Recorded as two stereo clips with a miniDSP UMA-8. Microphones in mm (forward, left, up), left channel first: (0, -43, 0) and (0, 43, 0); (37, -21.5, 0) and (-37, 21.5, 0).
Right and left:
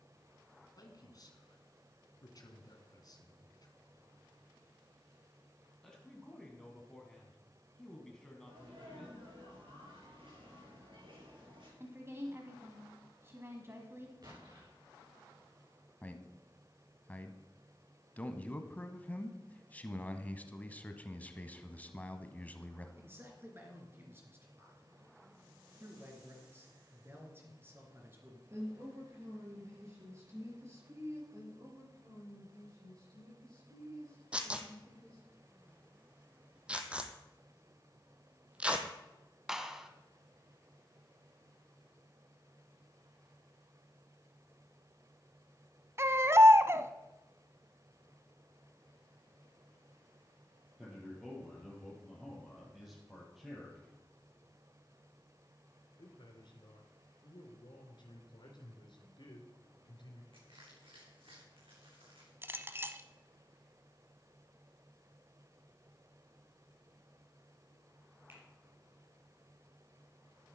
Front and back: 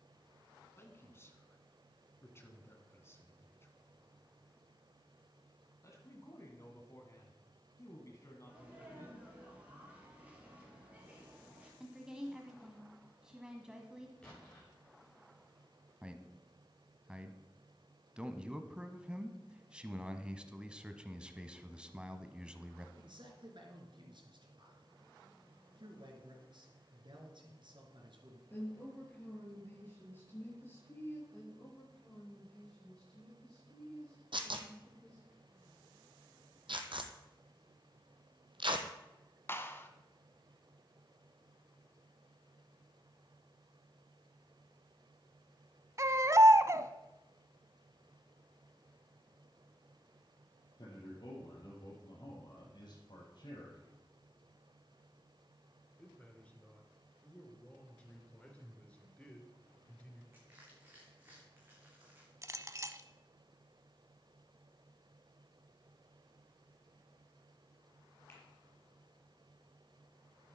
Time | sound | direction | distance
0.8 | a man speaking | 80° right | 2.0 m
5.8 | a man speaking | 10° right | 1.6 m
8.4 | a sneeze | 75° left | 5 m
11.8 | a woman speaking | 75° left | 1.4 m
14.2 | an explosion | 45° left | 7 m
16.0 | a man speaking | 145° right | 1.1 m
23.0 | a man speaking | 150° left | 3 m
28.5 | a woman speaking | 35° left | 4.5 m
31.3 | a woman speaking | 50° left | 7.5 m
34.3 | tearing paper | 165° left | 1.3 m
39.5 | a clap | 10° left | 1.0 m
46.0 | a baby crying | 125° left | 0.6 m
50.8 | a man speaking | straight ahead | 5.5 m
56.0 | a man speaking | 105° right | 3 m
60.3 | crushing | 85° left | 5 m
62.4 | a clink | 130° left | 0.7 m
68.3 | a finger snap | 30° left | 5 m